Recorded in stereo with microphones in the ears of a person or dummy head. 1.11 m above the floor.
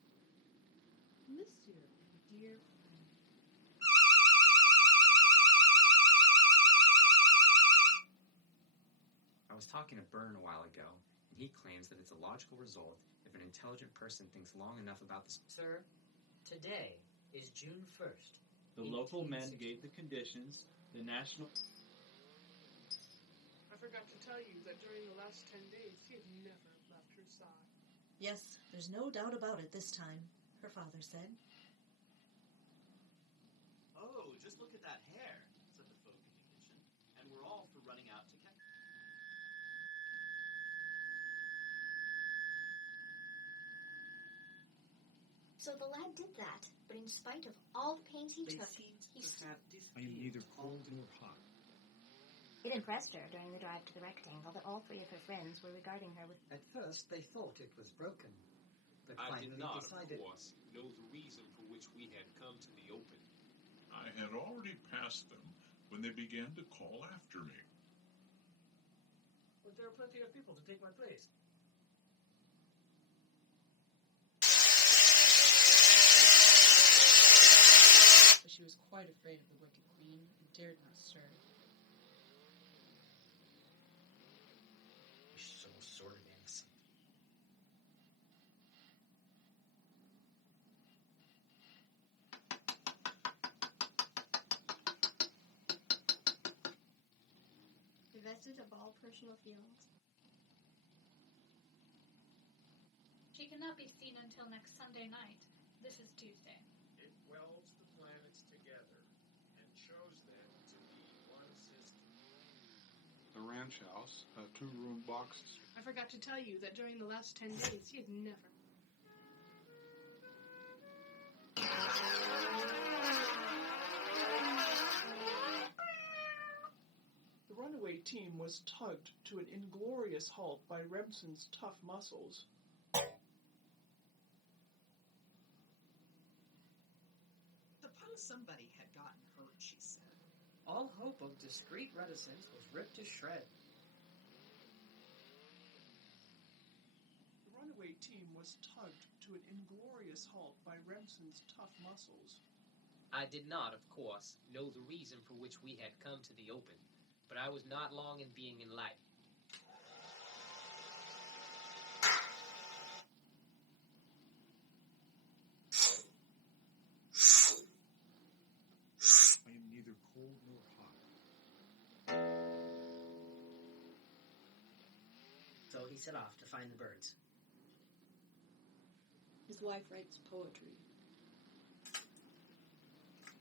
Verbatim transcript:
Mister and dear friend. I was talking to Byrne a while ago, and he claims that it's a logical result if an intelligent person thinks long enough about this. Sir, today is June first. The local men gave the conditions, the national... I forgot to tell you that during the last ten days, she had never left her side. Yes, there's no doubt about it this time, her father said. Oh, just look at that hair, said the folk in the kitchen, and we're all for running out to catch... So the lad did that, but in spite of all the pains he they took, he... I am neither cold nor hot. It impressed her during the drive to the rectangle that all three of her friends were regarding her with... At first, they thought it was broken, but I finally did not, decided... of course, know the reason for which we had come to the open. I had already passed them when they began to call after me. But there are plenty of people to take my place. But she was quite afraid of the wicked queen and dared not stir. So sort of innocent. Divested of all personal feelings. She cannot be seen until next Sunday night. This is Tuesday. It welds the planets together and chose them to be one system. The ranch house, uh, two-room boxes. I forgot to tell you that during the last ten days, he had never... The runaway team was tugged to an inglorious halt by Remsen's tough muscles. Suppose somebody had gotten hurt, she said. All hope of discreet reticence was ripped to shreds. The runaway team was tugged to an inglorious halt by Remsen's tough muscles. I did not, of course, know the reason for which we had come to the open, but I was not long in being enlightened. I am neither cold nor hot. So he set off to find the birds. His wife writes poetry.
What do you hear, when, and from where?
1.3 s a woman speaking: 55° left (ahead or behind), 0.9 m; by 3.2 s 5° left (ahead or behind), 0.9 m
3.8 s an alarm: 10° right (ahead or behind), 1.3 m
9.5 s a man speaking: 55° left (ahead or behind), 0.9 m
15.5 s a man speaking: 65° left (ahead or behind), 1.3 m
18.8 s a man speaking: 5° left (ahead or behind), 1.3 m
21.6 s a dropped coin: centre (ahead or behind), 0.9 m
23.7 s a woman speaking: 40° right (ahead or behind), 0.6 m
28.2 s a woman speaking: 65° right (ahead or behind), 0.6 m
33.9 s a man speaking: 80° left, 1.2 m
38.6 s a flute: 65° left (ahead or behind), 1.5 m
45.6 s a woman speaking: 20° left (ahead or behind), 1.1 m
48.4 s a man speaking: 25° right (ahead or behind), 0.7 m
50.0 s a man speaking: 55° left (ahead or behind), 0.5 m
52.6 s a woman speaking: 20° left (ahead or behind), 0.6 m
56.5 s a man speaking: 75° left (ahead or behind), 1.4 m
59.2 s a man speaking: centre (ahead or behind), 0.8 m
63.9 s a man speaking: 35° left (ahead or behind), 0.9 m
69.6 s a man speaking: 85° left, 1.3 m
74.4 s hammering: 65° left (ahead or behind), 0.9 m
78.4 s a woman speaking: 30° right (ahead or behind), 0.7 m
85.3 s a man speaking: 65° left (ahead or behind), 1.5 m
92.3 s hammering: 80° left, 0.5 m
98.1 s a woman speaking: 70° left (ahead or behind), 1.6 m
103.3 s a woman speaking: 25° left (ahead or behind), 1.2 m
107.0 s a man speaking: 65° left (ahead or behind), 1.5 m
113.3 s a man speaking: 10° left (ahead or behind), 0.5 m
115.8 s a woman speaking: 55° left (ahead or behind), 1.0 m
117.5 s tearing paper: 65° left (ahead or behind), 1.0 m
119.0 s a flute: 40° left (ahead or behind), 1.1 m
121.6 s a zipper: 70° left (ahead or behind), 0.9 m
125.8 s a cat meowing: 45° left (ahead or behind), 1.1 m
127.5 s a woman speaking: 20° right (ahead or behind), 0.7 m
132.9 s a clunk: 15° right (ahead or behind), 0.7 m
137.8 s a woman speaking: 35° left (ahead or behind), 0.9 m
140.7 s a man speaking: 45° right (ahead or behind), 0.8 m
147.4 s a woman speaking: 70° right (ahead or behind), 0.7 m
153.1 s a man speaking: centre (ahead or behind), 0.9 m
159.5 s a hair dryer: 15° left (ahead or behind), 1.1 m
162.0 s a clap: 85° left, 1.4 m
165.7 s a whoosh: 55° right (ahead or behind), 0.8 m
169.4 s a man speaking: 55° left (ahead or behind), 0.5 m
172.1 s a guitar: 65° left (ahead or behind), 1.4 m
175.7 s a man speaking: 60° left (ahead or behind), 1.4 m
179.5 s a woman speaking: 30° right (ahead or behind), 0.5 m
181.8 s crushing: 65° left (ahead or behind), 1.6 m